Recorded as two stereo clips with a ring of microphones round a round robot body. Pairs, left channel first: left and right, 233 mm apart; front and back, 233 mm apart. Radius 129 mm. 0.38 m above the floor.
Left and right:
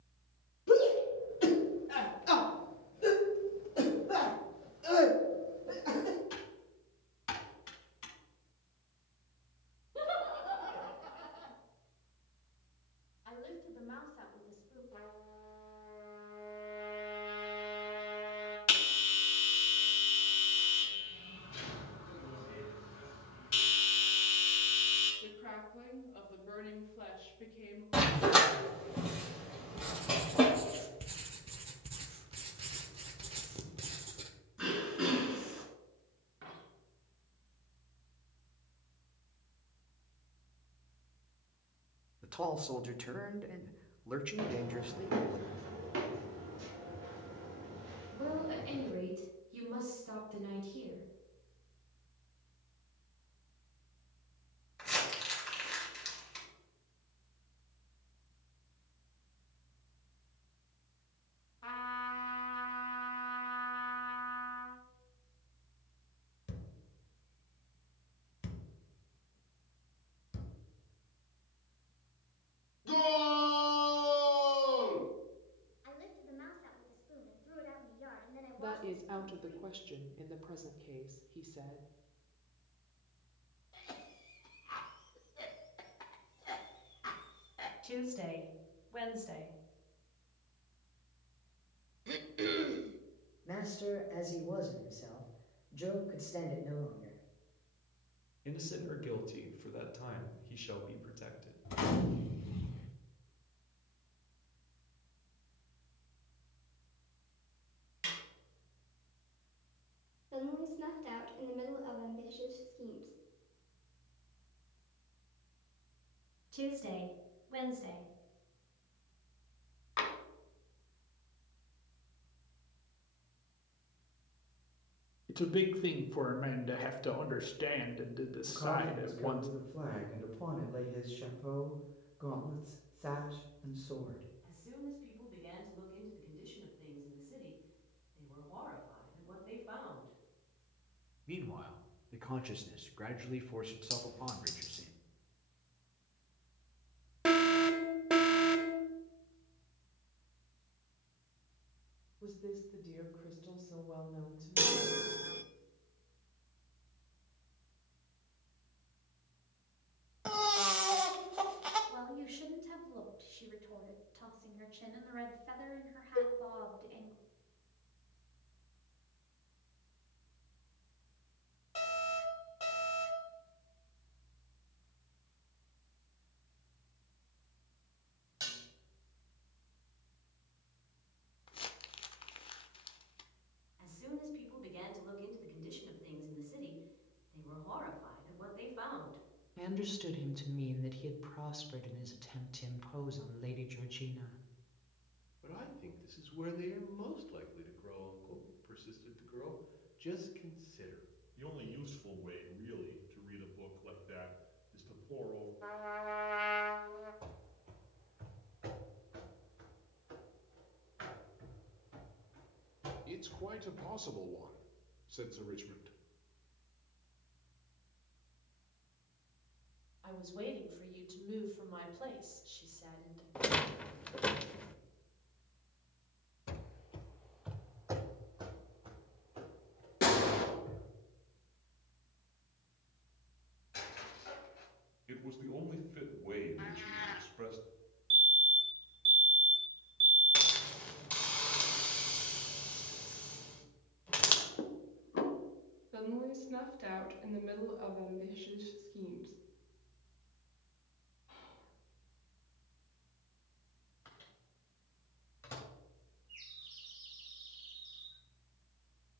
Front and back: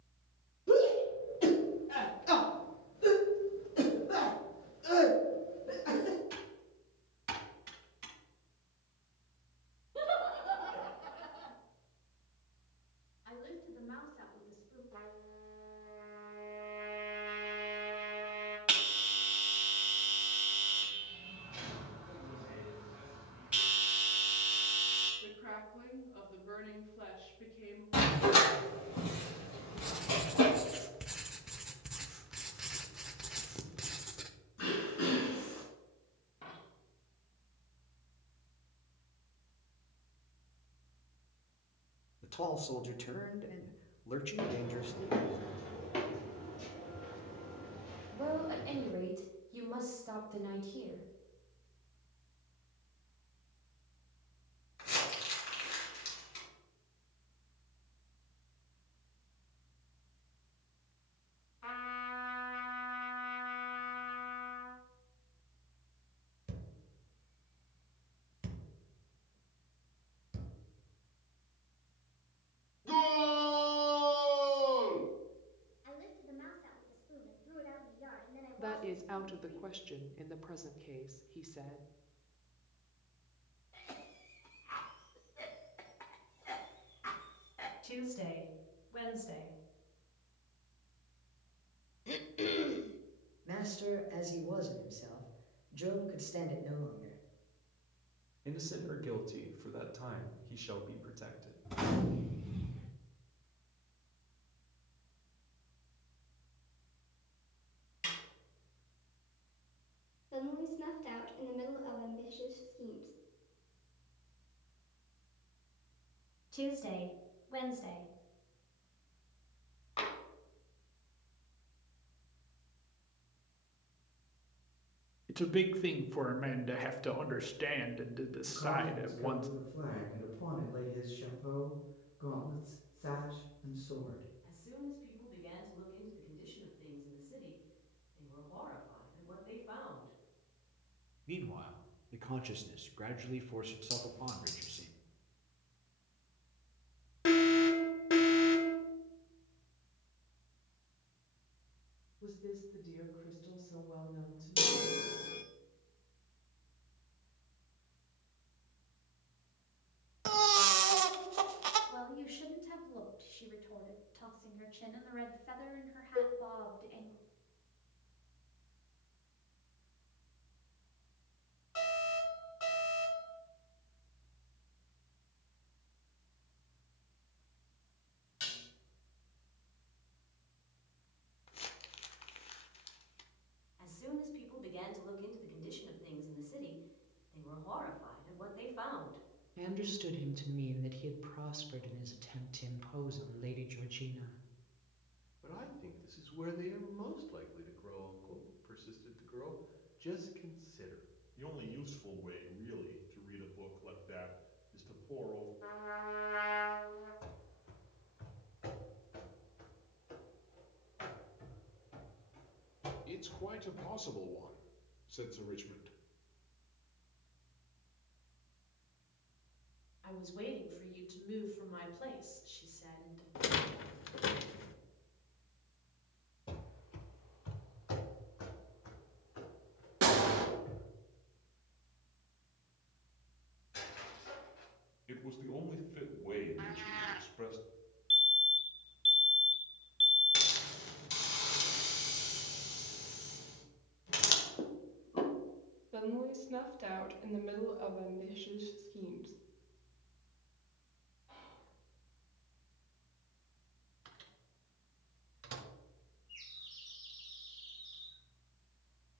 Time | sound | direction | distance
0.7 | a shout | 75° left | 3.5 m
6.3 | typing on a keyboard | 130° left | 1.7 m
9.9 | laughter | 140° right | 1.3 m
13.2 | a woman speaking | 30° left | 3 m
14.9 | a trumpet | 125° left | 1.5 m
18.7 | a bell | 95° left | 2 m
25.2 | a woman speaking | 40° left | 2.5 m
27.9 | a dog barking | 5° right | 3 m
29.8 | writing | 95° right | 0.9 m
34.6 | throat clearing | 5° right | 4 m
36.4 | a dropped coin | 60° right | 3.5 m
42.2 | a man speaking | 10° right | 0.9 m
44.4 | footsteps | 70° right | 4 m
48.1 | a woman speaking | 105° right | 2.5 m
54.8 | crumpling | straight ahead | 3.5 m
61.6 | a trumpet | 20° left | 1.9 m
66.5 | a thud | 130° left | 0.7 m
72.8 | a shout | 80° left | 3 m
75.8 | a woman speaking | 60° left | 2.5 m
78.6 | a woman speaking | 100° right | 0.8 m
83.7 | a cough | 60° left | 0.9 m
87.8 | a woman speaking | 5° right | 2.5 m
92.1 | throat clearing | 55° right | 0.7 m
93.5 | a man speaking | 170° left | 2.5 m
98.5 | a man speaking | 115° left | 1.3 m
101.7 | a gunshot | 90° left | 1.0 m
108.0 | a snare drum | 55° right | 3 m
110.3 | a woman speaking | 45° right | 1.5 m
116.5 | a woman speaking | 70° right | 3 m
120.0 | tapping | 65° left | 1.0 m
125.3 | a man speaking | 90° left | 0.8 m
128.5 | a woman speaking | 5° right | 1.5 m
134.4 | a woman speaking | 25° right | 4 m
141.3 | a man speaking | 170° right | 1.0 m
143.9 | a clink | 5° left | 2 m
147.2 | an alarm | 5° right | 1.1 m
152.2 | a woman speaking | 5° left | 1.5 m
154.6 | a chime | 25° right | 0.7 m
160.2 | a baby crying | 175° right | 0.7 m
161.9 | a woman speaking | 50° right | 3.5 m
166.2 | a cowbell | 110° left | 2.0 m
171.8 | an alarm | 30° left | 3 m
178.4 | dishes clattering | 15° right | 1.5 m
181.5 | crumpling | 40° left | 0.5 m
183.8 | a woman speaking | 70° right | 4 m
189.6 | a woman speaking | straight behind | 1.1 m
195.4 | a man speaking | 65° left | 1.4 m
201.4 | a man speaking | 75° right | 2.5 m
205.6 | a trumpet | straight ahead | 2.5 m
207.2 | running footsteps | 20° right | 1.2 m
213.1 | a man speaking | 40° right | 1.0 m
220.0 | a woman speaking | 25° right | 2.5 m
223.3 | a rattle | 5° left | 0.6 m
226.5 | running footsteps | 70° left | 0.5 m
230.0 | a gunshot | 145° left | 1.7 m
233.7 | a squeak | 45° left | 1.6 m
235.1 | a man speaking | 50° right | 2 m
236.6 | a cat meowing | 140° left | 0.5 m
238.1 | a fire alarm | 90° right | 3.5 m
240.3 | a hiss | 10° left | 1.4 m
244.6 | dishes clattering | 65° left | 0.9 m
245.9 | a woman speaking | 125° right | 1.8 m
251.3 | whispering | 95° left | 2.5 m
254.1 | a microwave | 170° left | 1.3 m
256.3 | a bird | 75° right | 4 m